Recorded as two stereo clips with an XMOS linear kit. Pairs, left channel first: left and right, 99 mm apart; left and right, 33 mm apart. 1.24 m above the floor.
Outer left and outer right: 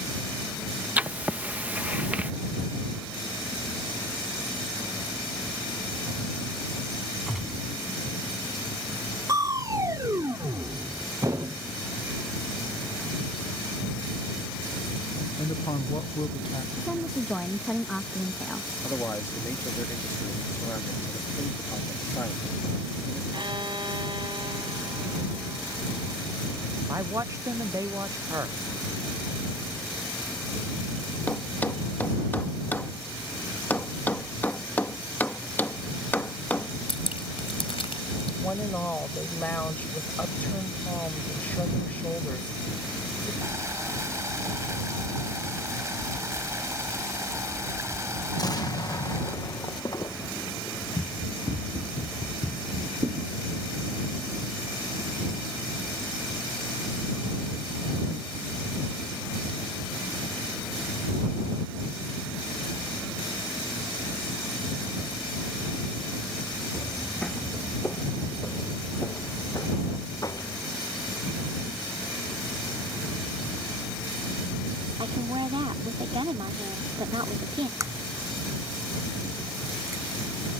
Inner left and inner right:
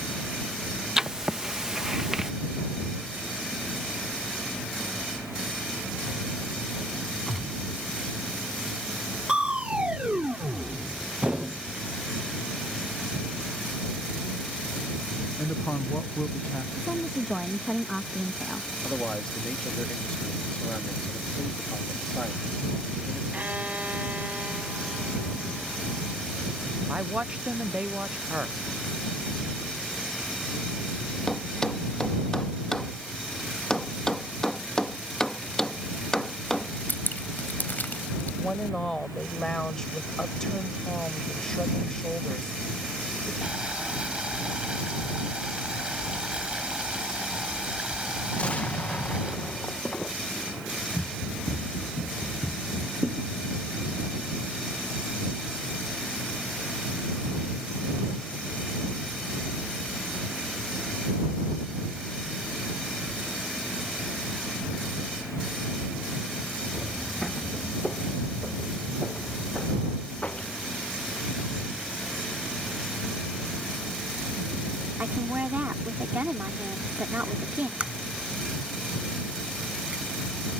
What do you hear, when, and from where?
1.0 s writing: 15° right (ahead or behind)
7.3 s a gunshot: centre (ahead or behind)
9.3 s crushing: 30° right (ahead or behind)
15.4 s a man speaking: 50° left (ahead or behind)
16.8 s a woman speaking: 5° left (ahead or behind)
18.8 s a man speaking: 25° left (ahead or behind)
23.3 s a violin: 50° right (ahead or behind)
26.9 s a man speaking: 30° right (ahead or behind)
31.3 s a thud: 15° left (ahead or behind)
36.9 s dripping: 65° left (ahead or behind)
38.4 s a woman speaking: 15° left (ahead or behind)
43.4 s boiling: 30° right (ahead or behind)
48.4 s an explosion: 40° left (ahead or behind)
51.0 s running footsteps: 50° left (ahead or behind); by 52.9 s 60° left (ahead or behind)
53.0 s a thud: 50° right (ahead or behind)
66.7 s footsteps: 5° left (ahead or behind); by 70.6 s 35° left (ahead or behind)
75.0 s a woman speaking: 60° right (ahead or behind)
77.8 s a crack: 35° right (ahead or behind)